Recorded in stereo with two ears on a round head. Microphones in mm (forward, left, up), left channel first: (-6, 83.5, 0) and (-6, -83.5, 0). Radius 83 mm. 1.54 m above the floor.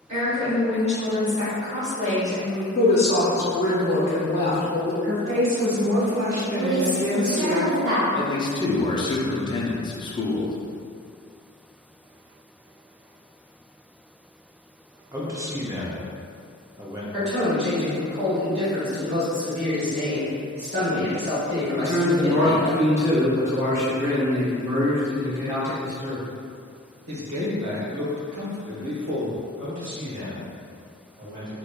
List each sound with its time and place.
0.1 s a woman speaking: 35° right (ahead or behind), 1.4 m
2.8 s a woman speaking: 40° left (ahead or behind), 0.6 m
5.0 s a woman speaking: 70° right (ahead or behind), 1.2 m
6.6 s a woman speaking: 65° right (ahead or behind), 0.5 m
8.2 s a man speaking: 20° left (ahead or behind), 0.5 m
15.1 s a man speaking: 15° right (ahead or behind), 0.6 m
17.1 s a man speaking: 55° right (ahead or behind), 1.9 m
21.8 s a man speaking: 15° right (ahead or behind), 1.1 m
27.1 s a man speaking: 85° right, 0.9 m
29.6 s a man speaking: 40° right (ahead or behind), 1.6 m